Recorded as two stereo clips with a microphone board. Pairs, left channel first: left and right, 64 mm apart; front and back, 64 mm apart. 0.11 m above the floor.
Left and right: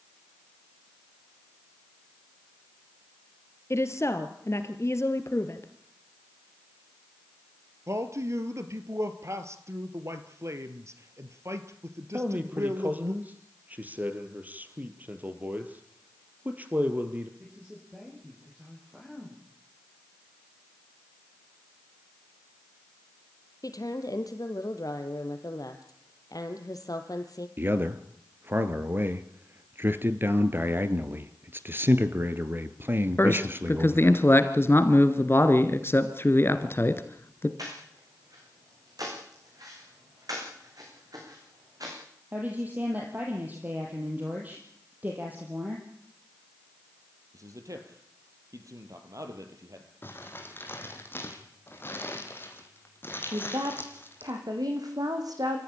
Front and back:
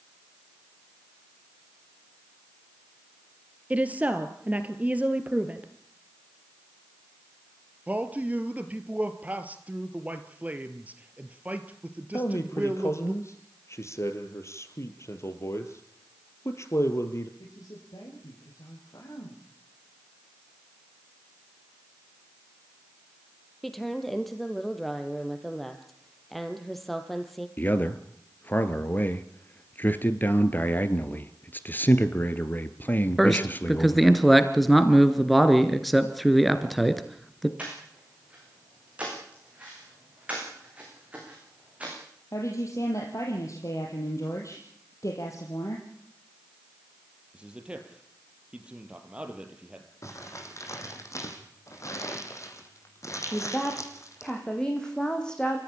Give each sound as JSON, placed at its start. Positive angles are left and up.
{"t": 3.7, "sound": "a woman speaking", "azimuth_deg": 120, "distance_m": 2.5}
{"t": 7.9, "sound": "a man speaking", "azimuth_deg": -120, "distance_m": 2.0}
{"t": 12.1, "sound": "a man speaking", "azimuth_deg": -30, "distance_m": 2.5}
{"t": 17.4, "sound": "a man speaking", "azimuth_deg": -5, "distance_m": 8.5}
{"t": 23.6, "sound": "a woman speaking", "azimuth_deg": 90, "distance_m": 3.0}
{"t": 27.6, "sound": "a man speaking", "azimuth_deg": -50, "distance_m": 1.8}
{"t": 33.2, "sound": "a man speaking", "azimuth_deg": 90, "distance_m": 2.0}
{"t": 37.6, "sound": "breathing", "azimuth_deg": -110, "distance_m": 8.5}
{"t": 42.3, "sound": "a woman speaking", "azimuth_deg": -30, "distance_m": 3.5}
{"t": 47.3, "sound": "a man speaking", "azimuth_deg": -110, "distance_m": 3.0}
{"t": 50.0, "sound": "crumpling", "azimuth_deg": 35, "distance_m": 3.5}
{"t": 53.3, "sound": "a woman speaking", "azimuth_deg": -80, "distance_m": 5.0}